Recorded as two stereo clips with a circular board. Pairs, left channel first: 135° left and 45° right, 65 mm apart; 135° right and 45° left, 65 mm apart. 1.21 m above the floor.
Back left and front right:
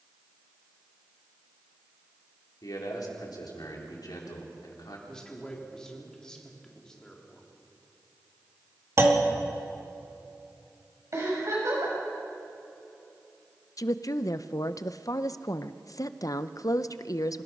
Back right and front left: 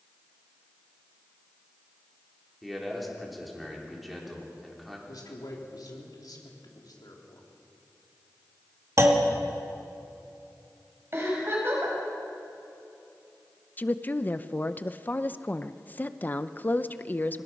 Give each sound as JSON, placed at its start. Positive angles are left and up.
{"t": 2.6, "sound": "a man speaking", "azimuth_deg": 135, "distance_m": 4.0}
{"t": 5.1, "sound": "a man speaking", "azimuth_deg": -145, "distance_m": 3.5}
{"t": 9.0, "sound": "a clunk", "azimuth_deg": 0, "distance_m": 2.0}
{"t": 11.1, "sound": "a giggle", "azimuth_deg": -5, "distance_m": 6.0}
{"t": 13.8, "sound": "a woman speaking", "azimuth_deg": 165, "distance_m": 0.5}